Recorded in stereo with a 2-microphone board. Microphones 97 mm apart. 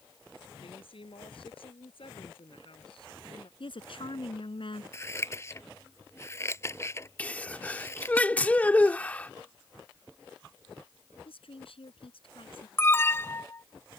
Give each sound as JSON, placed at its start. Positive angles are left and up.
{"t": 0.6, "sound": "a woman speaking", "side_deg": 70}
{"t": 3.6, "sound": "a woman speaking", "side_deg": 65}
{"t": 4.9, "sound": "scissors", "side_deg": 25}
{"t": 7.2, "sound": "a sneeze", "side_deg": 15}
{"t": 11.2, "sound": "a woman speaking", "side_deg": 75}
{"t": 12.8, "sound": "an alarm", "side_deg": 25}